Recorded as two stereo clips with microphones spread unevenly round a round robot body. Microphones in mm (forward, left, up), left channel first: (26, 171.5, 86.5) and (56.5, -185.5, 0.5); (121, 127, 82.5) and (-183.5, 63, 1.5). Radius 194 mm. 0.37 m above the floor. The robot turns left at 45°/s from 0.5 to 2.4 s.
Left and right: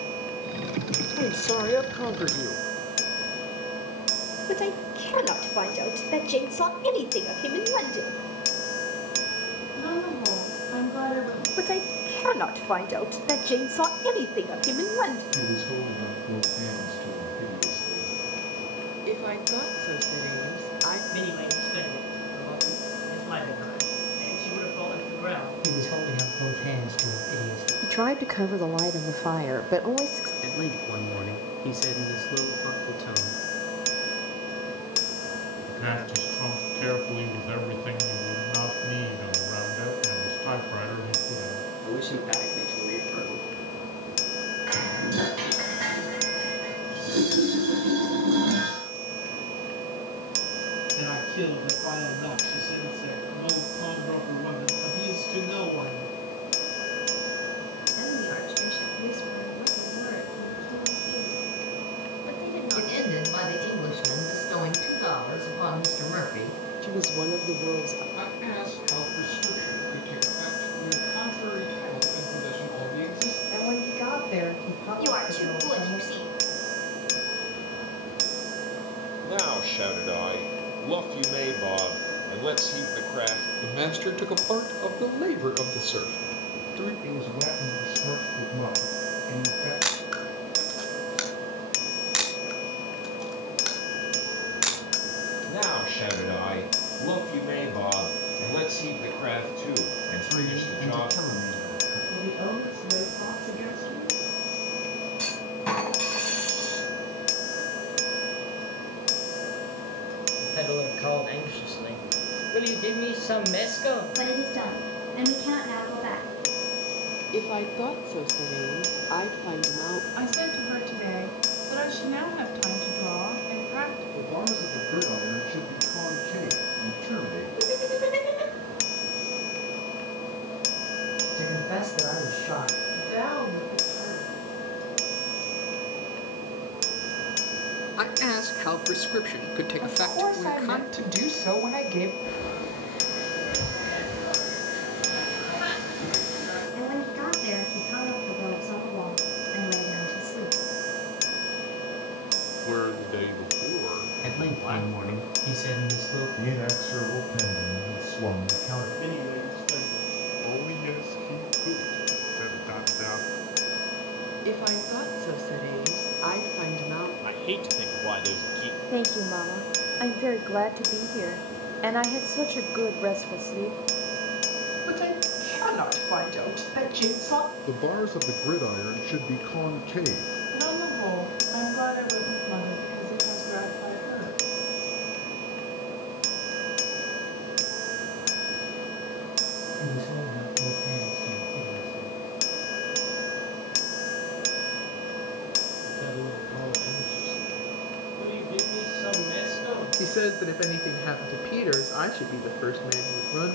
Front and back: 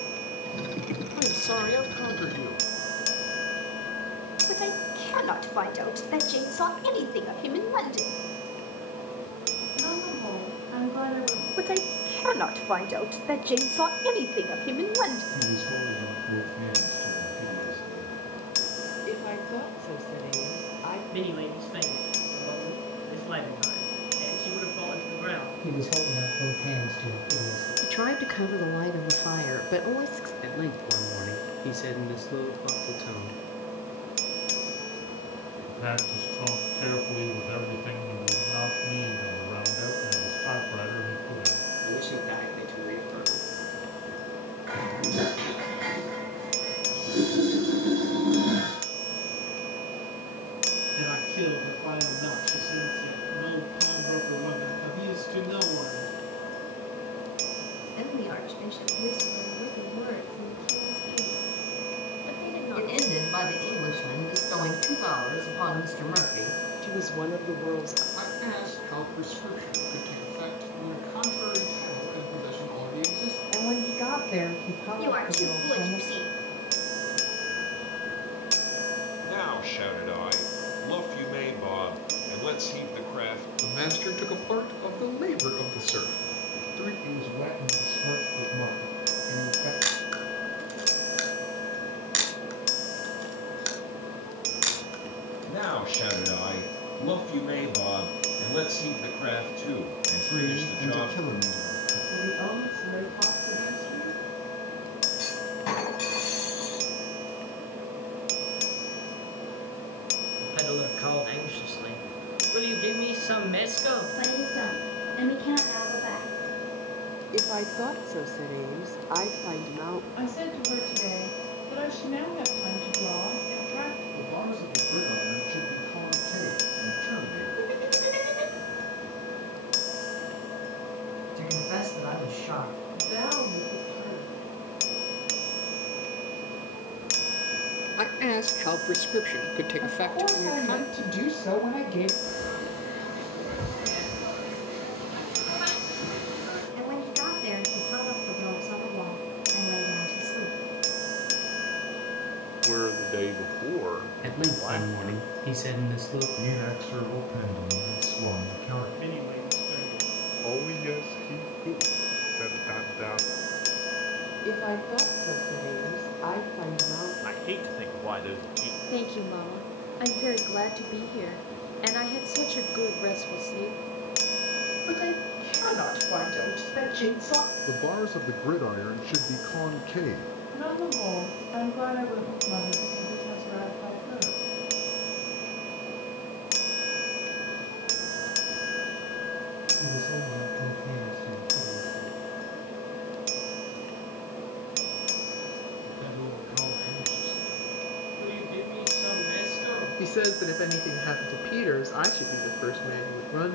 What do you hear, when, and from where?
1.2 s a man speaking: 25° left, 1.4 m; by 2.6 s 30° right, 1.4 m
4.5 s a woman speaking: 15° left, 1.7 m
9.8 s a woman speaking: straight behind, 5.5 m
11.6 s a woman speaking: 150° right, 1.0 m
15.3 s a man speaking: 145° right, 7 m
19.1 s a woman speaking: 65° right, 1.1 m
21.1 s a man speaking: 150° left, 5 m
25.6 s a man speaking: 75° right, 3 m
27.8 s a woman speaking: 35° right, 1.0 m
30.4 s a man speaking: 60° left, 1.4 m
35.7 s a man speaking: 40° right, 3 m
41.8 s a man speaking: 175° right, 5.5 m
44.7 s dishes clattering: 110° right, 3.5 m
51.0 s a man speaking: 130° right, 6 m
58.0 s a woman speaking: 45° left, 3 m
62.8 s a woman speaking: 35° left, 4 m
66.8 s a woman speaking: 110° right, 1.3 m
68.2 s a man speaking: 170° left, 4 m
73.5 s a woman speaking: 95° left, 2.5 m
75.0 s a woman speaking: 70° left, 4.5 m
79.2 s a man speaking: 20° right, 2.0 m
83.6 s a man speaking: 40° right, 1.8 m
87.0 s a man speaking: 155° right, 8 m
89.8 s a camera shutter: 160° right, 2 m
95.5 s a man speaking: 65° left, 3 m
100.2 s a man speaking: 80° left, 4 m
102.1 s a woman speaking: 145° right, 3 m
105.2 s a clunk: 5° left, 4 m
110.4 s a man speaking: 165° left, 2.5 m
114.2 s a woman speaking: 40° right, 3 m
117.3 s a woman speaking: 175° right, 0.9 m
120.2 s a woman speaking: 65° right, 2.5 m
124.1 s a man speaking: 145° right, 8 m
127.6 s laughter: straight behind, 7.5 m
131.4 s a man speaking: 160° right, 5.5 m
132.9 s a woman speaking: 130° right, 5.5 m
138.0 s a man speaking: 80° left, 0.9 m
139.8 s a woman speaking: 70° right, 2.5 m
142.2 s frying: 160° left, 6.5 m
146.8 s a woman speaking: 160° left, 5.5 m
152.7 s a man speaking: 130° left, 1.5 m
154.2 s a man speaking: 140° left, 3.5 m
156.4 s a man speaking: 175° right, 1.8 m
159.0 s a man speaking: 160° right, 7 m
160.4 s a man speaking: 115° left, 1.4 m
164.4 s a woman speaking: 75° right, 1.5 m
167.2 s a man speaking: 115° right, 0.9 m
168.9 s a woman speaking: 40° right, 1.2 m
174.9 s a woman speaking: 55° right, 3 m
177.7 s a man speaking: 40° left, 0.9 m
180.5 s a woman speaking: 80° right, 3 m
189.8 s a man speaking: 160° left, 4.5 m
195.8 s a man speaking: 160° right, 5 m
200.0 s a woman speaking: 50° left, 1.1 m